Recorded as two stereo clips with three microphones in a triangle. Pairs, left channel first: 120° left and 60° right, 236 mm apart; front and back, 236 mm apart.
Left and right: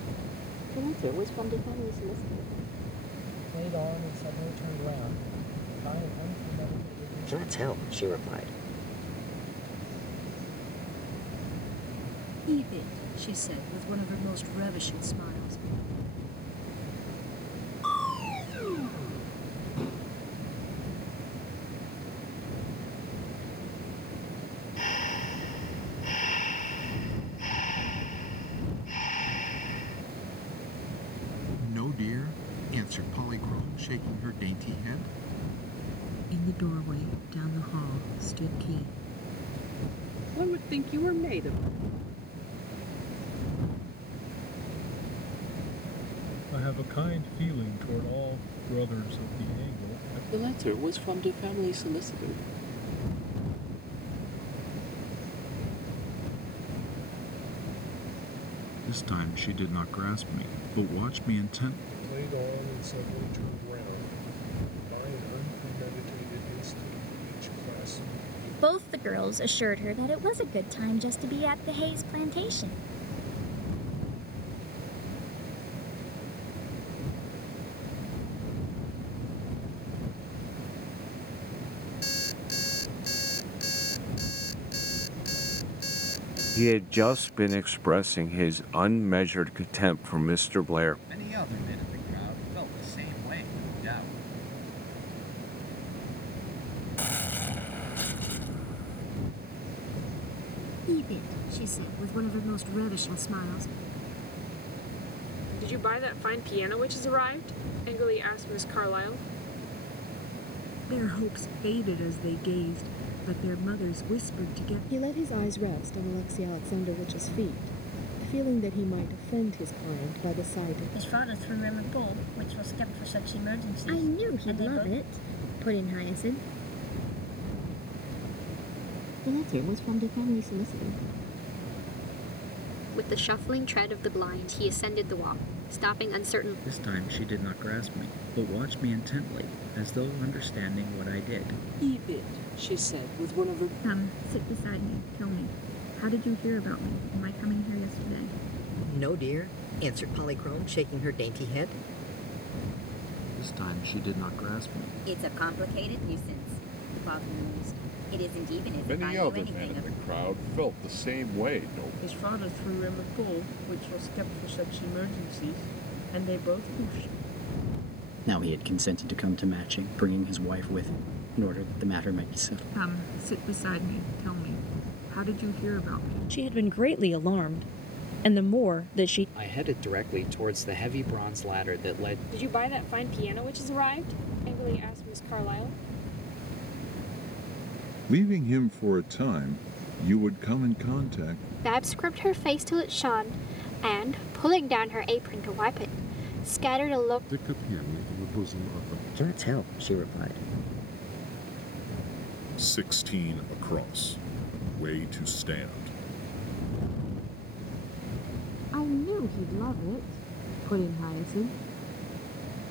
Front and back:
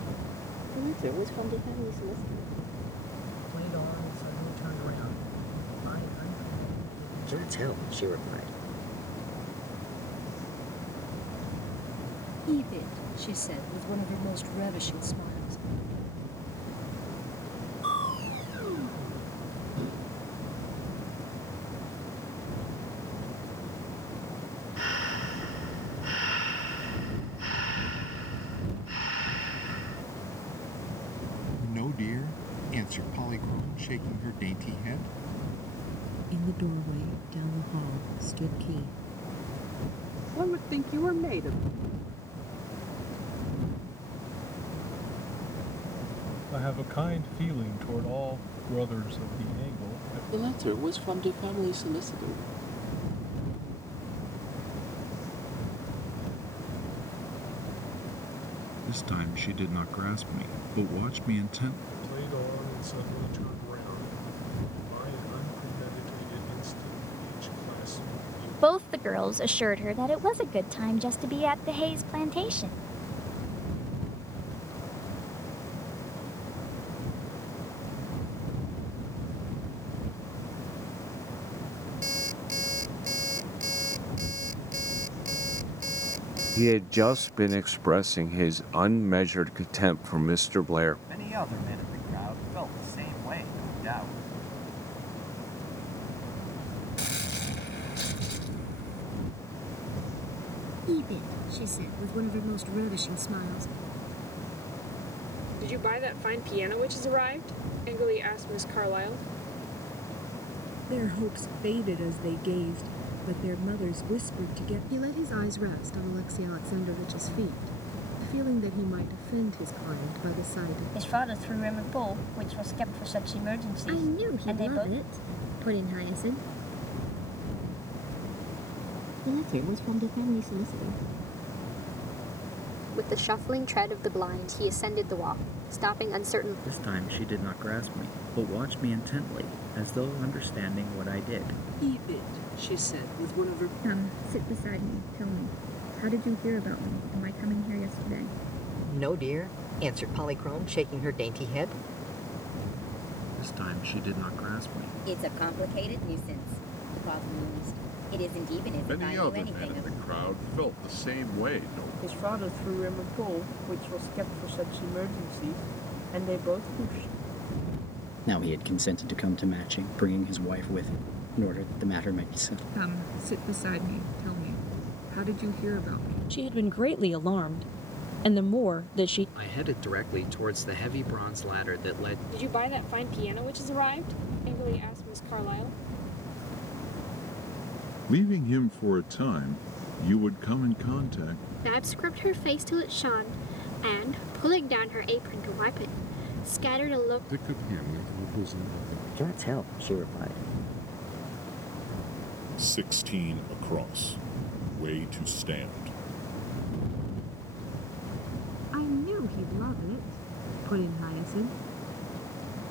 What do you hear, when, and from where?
0.8 s a woman speaking: 125° right
3.4 s a man speaking: straight ahead
7.2 s a man speaking: 145° right
12.5 s a woman speaking: 50° right
17.8 s crushing: 155° right
24.8 s breathing: 175° left
31.6 s a man speaking: 55° right
36.3 s a woman speaking: 125° left
40.4 s a woman speaking: 105° right
46.5 s a man speaking: 90° left
50.3 s a woman speaking: 115° right
58.9 s a man speaking: 145° left
61.9 s a man speaking: 15° right
68.6 s a woman speaking: 95° right
82.0 s an alarm clock: 125° left
86.6 s a man speaking: 125° right
91.1 s a man speaking: 100° right
97.0 s a gunshot: 40° left
100.9 s a woman speaking: 135° left
105.6 s a woman speaking: 130° left
110.9 s a woman speaking: 125° left
114.9 s a woman speaking: straight behind
121.0 s a woman speaking: 90° left
123.9 s a woman speaking: 155° left
129.2 s a woman speaking: 120° right
132.9 s a woman speaking: 105° left
136.7 s a man speaking: 100° right
141.8 s a woman speaking: 5° left
143.8 s a woman speaking: 135° left
148.8 s a man speaking: 95° left
153.4 s a man speaking: 170° right
155.1 s a woman speaking: 55° right
158.8 s a man speaking: 5° right
162.0 s a woman speaking: 100° left
168.3 s a man speaking: 40° right
172.8 s a woman speaking: 135° left
176.3 s a woman speaking: 65° left
179.3 s a man speaking: 5° right
182.3 s a woman speaking: 60° left
188.1 s a man speaking: 20° right
191.6 s a woman speaking: 30° left
197.3 s a man speaking: 135° right
199.1 s a man speaking: 80° left
202.6 s a man speaking: 135° left
208.7 s a woman speaking: 170° right